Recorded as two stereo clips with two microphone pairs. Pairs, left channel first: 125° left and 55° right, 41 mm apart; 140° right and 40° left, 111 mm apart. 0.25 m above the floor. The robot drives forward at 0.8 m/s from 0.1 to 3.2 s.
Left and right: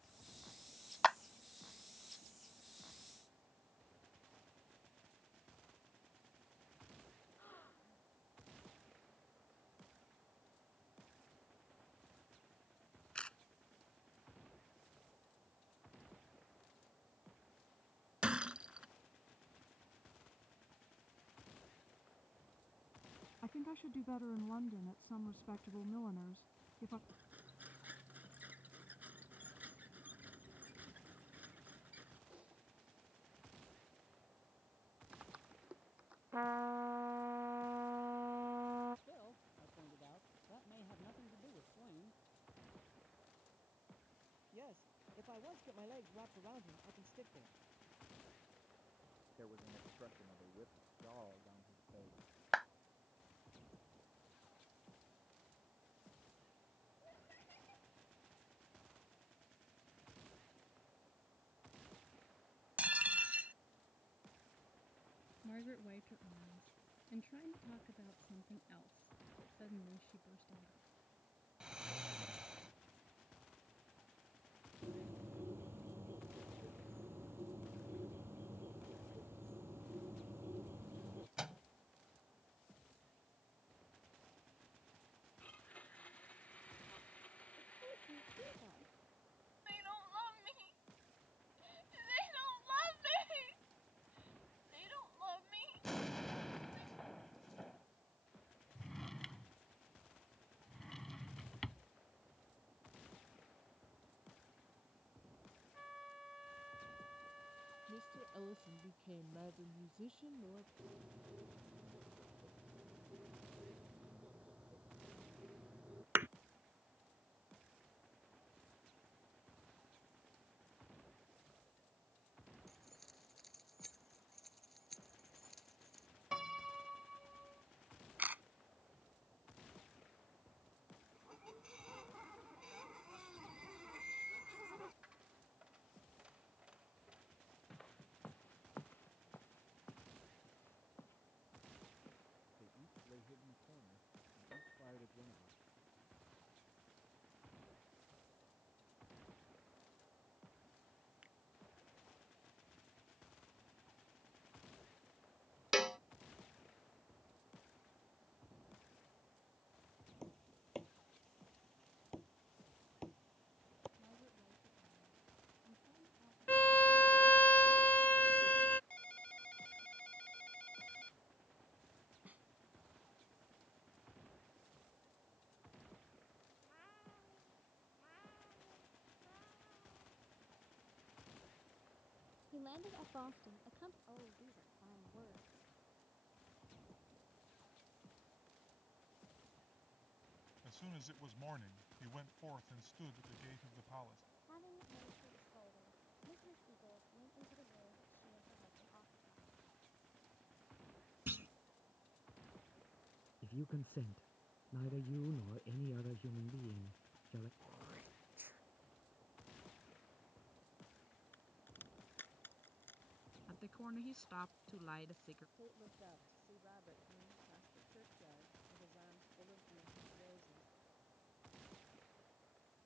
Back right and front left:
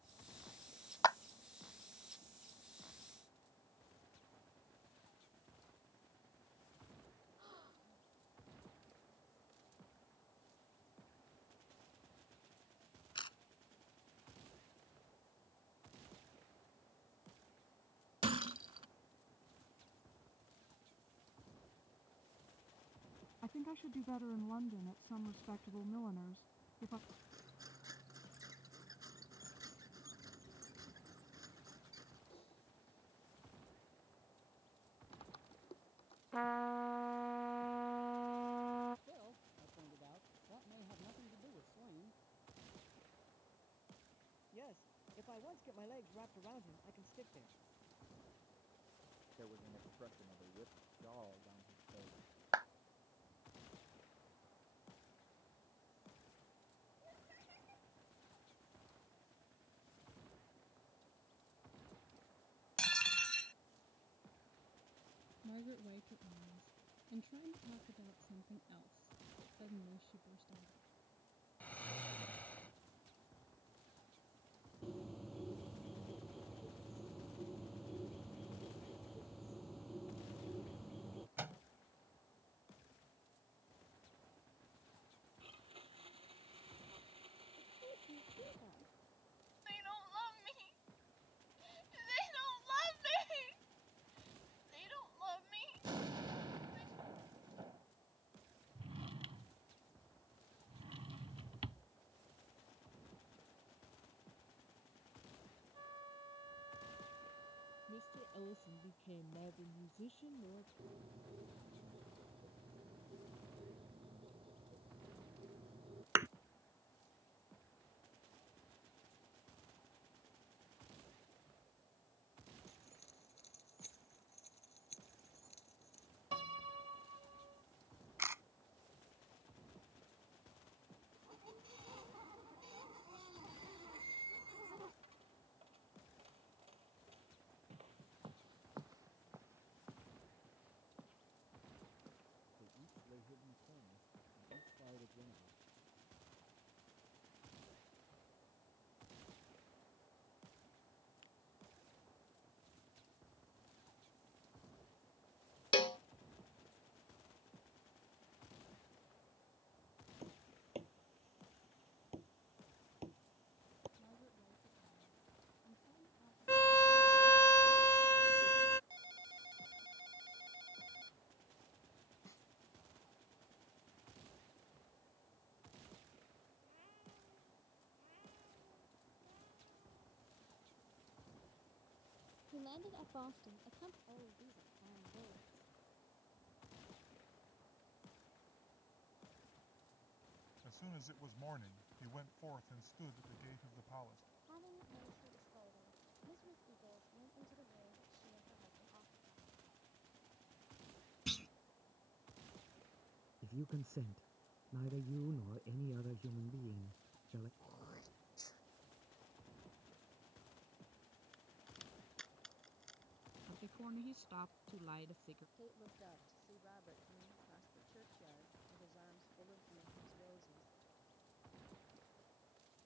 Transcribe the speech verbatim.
I think I should do better in London at some respectable milliners if I... Still, I pointed out, that may have nothing to do with Swain. Yes, if I once get my legs wrapped around him, I can stick there. There was an expression of a whipped dog on his face. Margaret wiped her eyes and tried to talk about something else, but suddenly she burst out. They don't love me! They don't love me! They don't love me! Mister Ellison became neither musician nor... They each lay hidden corners on each side of Jennifer. He landed at Boston, accompanied. Oh, these are fine words. As soon as it was morning, he went forth and stood at the gate of the palace. Having administered a scolding, Miss McEagles went into the room that she and her husband occupied. If you consent, neither you nor any other human being shall... At the corner he stopped to light a cigarette. Kate looked up to see Robert coming across the churchyard with his arms full of Greenhouse roses.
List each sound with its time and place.
1.0 s a clap: 160° right; by 1.2 s 165° right
7.4 s a gasp: 90° left
13.2 s a camera shutter: 175° right
18.2 s breaking glass: 10° left
23.4 s a woman speaking: 150° left
27.1 s cutlery clinking: 15° right
32.3 s typing on a keyboard: 110° right
36.3 s a trumpet: 55° right
39.1 s a man speaking: 100° left
44.5 s a man speaking: 70° right
49.4 s a man speaking: 25° right
52.5 s a clap: 40° left
57.0 s laughter: 110° left
62.8 s dishes clattering: 60° right
65.4 s a woman speaking: 75° left
71.6 s snoring: 85° right
74.8 s a bird: 50° right
81.4 s a microwave: 5° right
85.4 s a blender: 75° left
87.6 s a woman speaking: 105° right
89.7 s crying: 50° right
95.8 s an explosion: 50° left
98.8 s a drawer: 45° left
105.7 s a flute: 15° left
107.9 s a woman speaking: 125° right
110.8 s a bird: 5° left
116.2 s a thud: 25° right
122.7 s keys jangling: 150° right
126.3 s a piano: 20° left
128.2 s a camera shutter: 25° right
131.2 s a squeak: 15° left
135.0 s a dropped coin: 10° left
137.7 s footsteps: 40° left; by 142.3 s 125° left
142.5 s a man speaking: 70° left
144.5 s a piano: 40° left
151.2 s a finger snap: straight ahead
155.7 s a cowbell: 130° right
160.2 s tapping: 55° left
164.0 s a woman speaking: 80° right
166.5 s a violin: 155° left
168.9 s a ringtone: 75° left
172.2 s a snare drum: 85° right
176.6 s a cat meowing: 45° left
182.5 s a woman speaking: 10° right
184.1 s a woman speaking: 15° left
190.6 s a man speaking: 125° right
194.5 s a woman speaking: 95° left
201.3 s a clunk: 50° right
203.4 s a man speaking: 100° left
207.6 s throat clearing: 85° right
211.3 s a crack: 135° left
213.5 s a woman speaking: 55° left
215.6 s a woman speaking: 50° right